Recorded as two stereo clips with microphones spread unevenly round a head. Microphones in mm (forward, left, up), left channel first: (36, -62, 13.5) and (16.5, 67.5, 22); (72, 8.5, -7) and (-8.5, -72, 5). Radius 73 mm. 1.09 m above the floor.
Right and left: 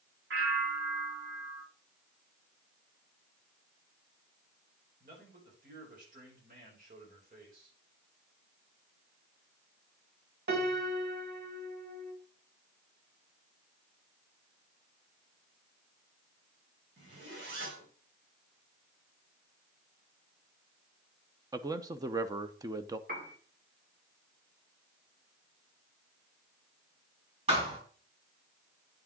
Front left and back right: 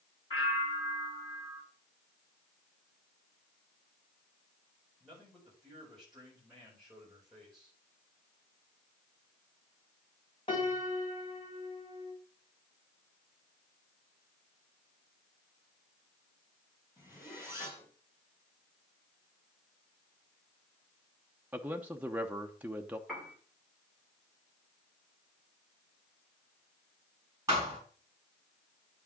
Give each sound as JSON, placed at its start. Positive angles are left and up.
{"t": 0.3, "sound": "a bell", "azimuth_deg": 110, "distance_m": 5.5}
{"t": 5.0, "sound": "a man speaking", "azimuth_deg": 135, "distance_m": 4.5}
{"t": 10.5, "sound": "a piano", "azimuth_deg": 105, "distance_m": 2.0}
{"t": 17.0, "sound": "a zipper", "azimuth_deg": 115, "distance_m": 3.5}
{"t": 21.5, "sound": "a man speaking", "azimuth_deg": 145, "distance_m": 0.8}
{"t": 23.1, "sound": "a piano", "azimuth_deg": 135, "distance_m": 2.0}
{"t": 27.5, "sound": "a thud", "azimuth_deg": 155, "distance_m": 4.5}